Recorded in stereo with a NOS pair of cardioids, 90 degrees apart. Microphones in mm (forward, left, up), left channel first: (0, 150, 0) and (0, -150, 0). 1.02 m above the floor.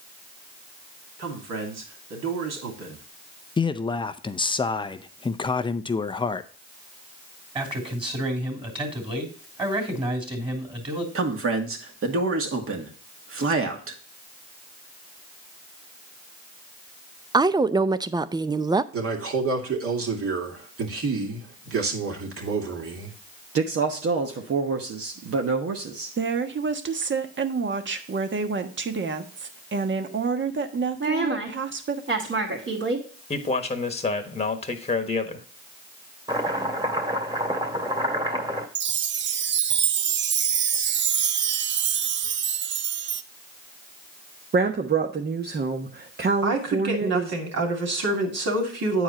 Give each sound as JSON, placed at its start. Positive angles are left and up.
{"t": 1.2, "sound": "a man speaking", "azimuth_deg": -65, "distance_m": 3.0}
{"t": 3.6, "sound": "a man speaking", "azimuth_deg": 15, "distance_m": 0.5}
{"t": 7.5, "sound": "a man speaking", "azimuth_deg": -15, "distance_m": 3.0}
{"t": 11.2, "sound": "a man speaking", "azimuth_deg": -45, "distance_m": 2.5}
{"t": 17.3, "sound": "a woman speaking", "azimuth_deg": -15, "distance_m": 0.6}
{"t": 18.9, "sound": "a man speaking", "azimuth_deg": -50, "distance_m": 2.5}
{"t": 23.6, "sound": "a man speaking", "azimuth_deg": -50, "distance_m": 1.2}
{"t": 26.2, "sound": "a woman speaking", "azimuth_deg": -40, "distance_m": 1.3}
{"t": 31.0, "sound": "a woman speaking", "azimuth_deg": -40, "distance_m": 2.5}
{"t": 33.3, "sound": "a man speaking", "azimuth_deg": 20, "distance_m": 1.3}
{"t": 36.3, "sound": "chopping", "azimuth_deg": -15, "distance_m": 2.0}
{"t": 38.8, "sound": "a chime", "azimuth_deg": -40, "distance_m": 0.5}
{"t": 44.5, "sound": "a woman speaking", "azimuth_deg": -35, "distance_m": 1.1}
{"t": 46.4, "sound": "a woman speaking", "azimuth_deg": -55, "distance_m": 3.0}